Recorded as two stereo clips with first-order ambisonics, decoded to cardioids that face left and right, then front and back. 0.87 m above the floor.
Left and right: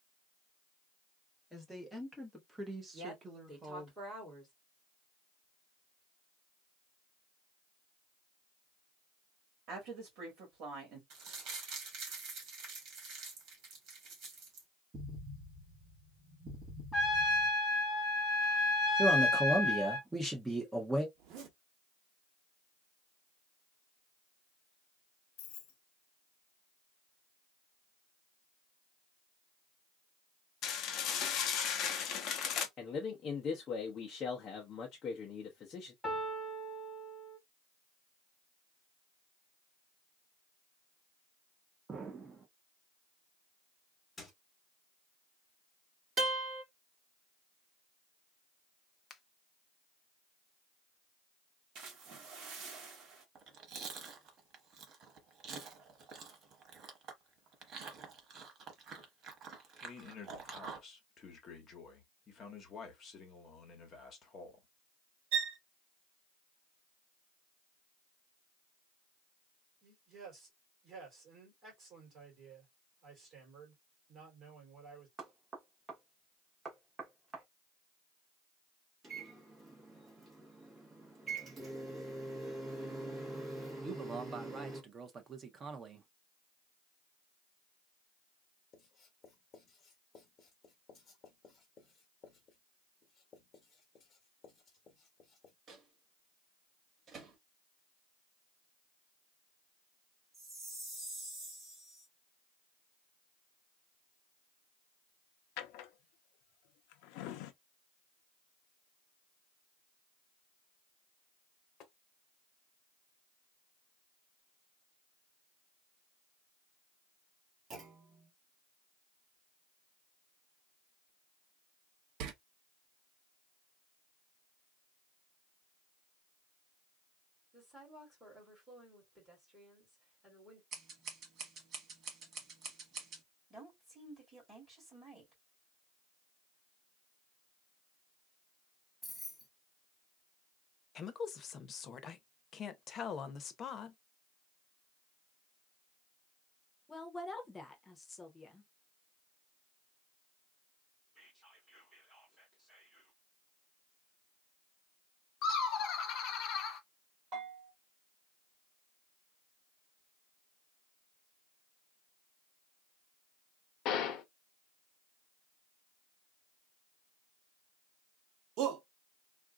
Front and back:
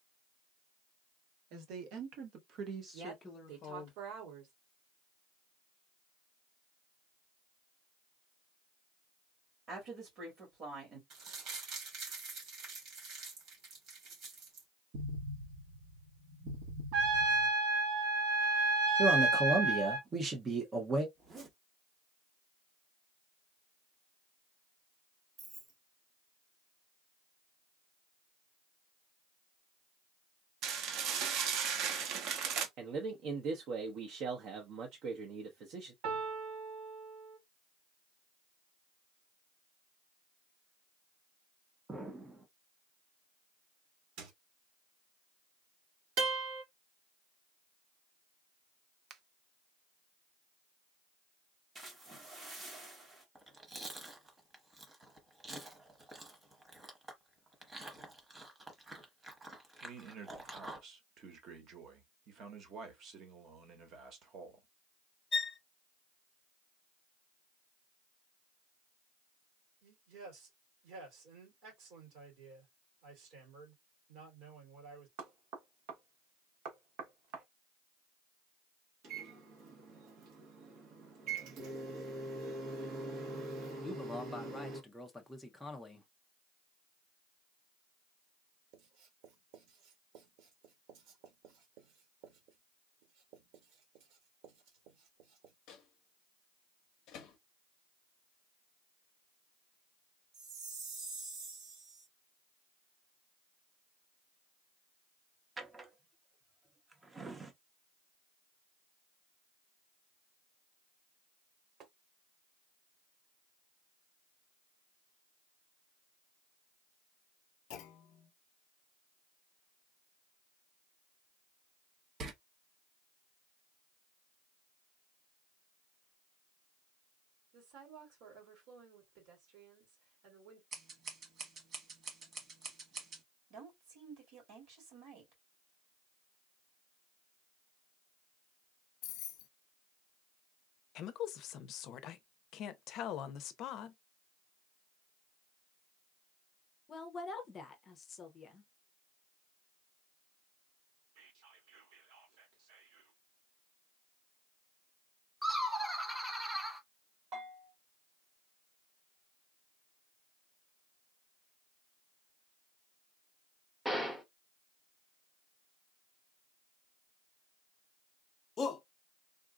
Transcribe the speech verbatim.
As they entered the pretty circular yep, they hall, talked for hours. After the spring for ply and Here on the Columbia, we should be awake. And living in this way, we shall have much greater need of physicians. Cain entered the palace. To his great joy, he found his wife sitting alone in a vast hall. Y- yes, yes, an excellent idea, I stammered, not knowing what I was... You belong by rights to girls like Lizzie Connolly. The sidewalks were overflowing with pedestrians, and the wind... Don't seem to feel anxious a mite. Chemicals of some sort? I can't tell on the spot. Well, what of that? Asked Sylvia.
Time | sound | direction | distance
1.5 | a woman speaking | straight behind | 1.6 m
2.9 | a woman speaking | 160° right | 2.5 m
9.7 | a woman speaking | 125° right | 1.6 m
11.1 | crumpling | 130° right | 2 m
14.9 | an explosion | 165° right | 1.7 m
16.9 | a trumpet | 175° left | 1.8 m
19.0 | a man speaking | 155° right | 0.8 m
21.1 | a zipper | 115° right | 1.0 m
25.4 | keys jangling | 110° left | 0.9 m
30.6 | dishes clattering | 140° left | 0.7 m
32.8 | a man speaking | 145° left | 0.7 m
36.0 | a piano | straight behind | 1.6 m
41.9 | an explosion | 125° right | 0.6 m
44.2 | a squeak | 175° left | 1.4 m
46.2 | a guitar | 155° right | 2.5 m
49.1 | a finger snap | 150° left | 0.5 m
51.8 | a splash | 115° right | 1.2 m
53.4 | chewing | 110° right | 0.8 m
59.8 | a man speaking | 145° left | 1.2 m
65.3 | a violin | 70° right | 1.1 m
69.8 | a man speaking | 150° right | 2.5 m
75.2 | knocking | 160° right | 1.3 m
79.0 | a microwave | 155° right | 1.1 m
83.8 | a man speaking | 85° right | 0.5 m
88.7 | writing | 155° left | 1.1 m
95.7 | a microwave | 35° right | 0.8 m
100.3 | a chime | 165° right | 2.5 m
105.6 | a drawer | 105° left | 0.5 m
111.8 | tapping | 130° left | 0.9 m
117.7 | a clunk | 25° right | 0.9 m
122.2 | a door slam | 120° right | 0.6 m
127.5 | a woman speaking | 165° right | 2.5 m
130.7 | scissors | 130° right | 1.0 m
133.5 | a woman speaking | 170° right | 2.5 m
139.0 | keys jangling | 5° right | 0.7 m
140.9 | a woman speaking | 35° left | 0.5 m
146.9 | a woman speaking | 30° left | 0.7 m
151.2 | whispering | 170° right | 1.8 m
155.4 | laughter | 95° left | 0.7 m
157.3 | a bell | 130° right | 1.8 m
163.8 | a gunshot | 95° left | 0.6 m
168.6 | a shout | 60° right | 0.8 m